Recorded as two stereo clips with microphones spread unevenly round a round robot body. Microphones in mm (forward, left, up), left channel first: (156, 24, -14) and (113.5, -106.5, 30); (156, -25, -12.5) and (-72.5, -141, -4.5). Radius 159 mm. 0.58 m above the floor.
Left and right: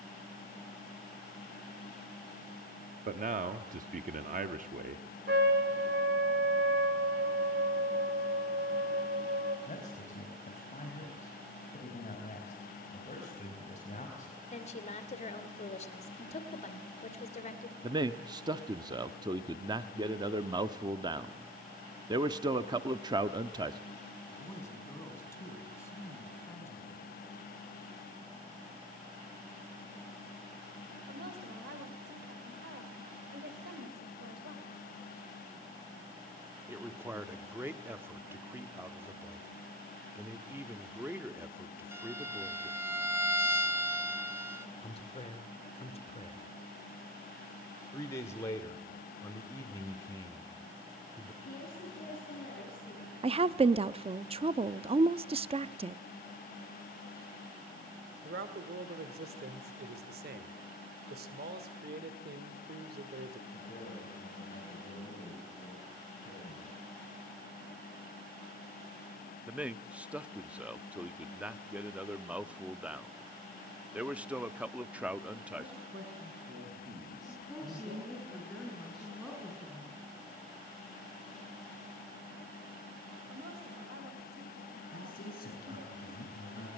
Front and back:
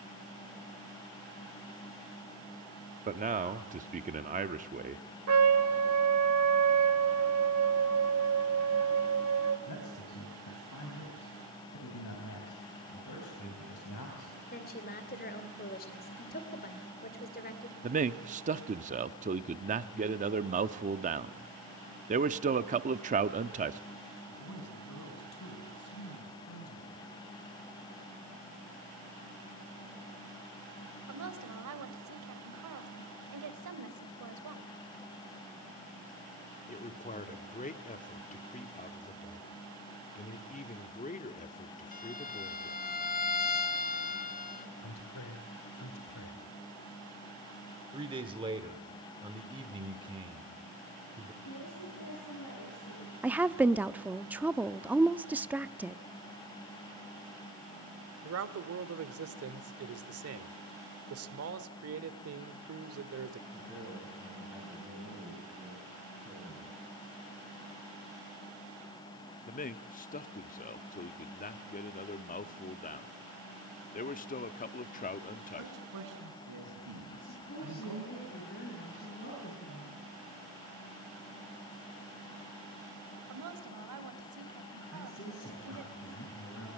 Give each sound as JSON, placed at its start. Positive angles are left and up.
{"t": 3.1, "sound": "a man speaking", "azimuth_deg": -105, "distance_m": 0.9}
{"t": 5.3, "sound": "a trumpet", "azimuth_deg": -135, "distance_m": 1.5}
{"t": 9.7, "sound": "a man speaking", "azimuth_deg": 55, "distance_m": 4.5}
{"t": 14.5, "sound": "a woman speaking", "azimuth_deg": 85, "distance_m": 2.0}
{"t": 17.8, "sound": "a man speaking", "azimuth_deg": 180, "distance_m": 0.6}
{"t": 24.3, "sound": "a man speaking", "azimuth_deg": 0, "distance_m": 6.0}
{"t": 31.1, "sound": "a woman speaking", "azimuth_deg": -150, "distance_m": 3.0}
{"t": 36.7, "sound": "a man speaking", "azimuth_deg": -20, "distance_m": 1.5}
{"t": 41.9, "sound": "a violin", "azimuth_deg": -25, "distance_m": 1.6}
{"t": 44.8, "sound": "a man speaking", "azimuth_deg": 45, "distance_m": 1.8}
{"t": 47.9, "sound": "a man speaking", "azimuth_deg": 135, "distance_m": 1.6}
{"t": 51.4, "sound": "a woman speaking", "azimuth_deg": 60, "distance_m": 7.0}
{"t": 53.2, "sound": "a woman speaking", "azimuth_deg": -70, "distance_m": 0.6}
{"t": 58.2, "sound": "a man speaking", "azimuth_deg": -130, "distance_m": 1.7}
{"t": 63.5, "sound": "a man speaking", "azimuth_deg": 120, "distance_m": 4.5}
{"t": 69.5, "sound": "a man speaking", "azimuth_deg": -10, "distance_m": 0.8}
{"t": 75.6, "sound": "a man speaking", "azimuth_deg": -160, "distance_m": 6.0}
{"t": 77.1, "sound": "a woman speaking", "azimuth_deg": -15, "distance_m": 8.0}
{"t": 83.3, "sound": "a woman speaking", "azimuth_deg": -155, "distance_m": 3.5}
{"t": 84.9, "sound": "a man speaking", "azimuth_deg": 80, "distance_m": 7.0}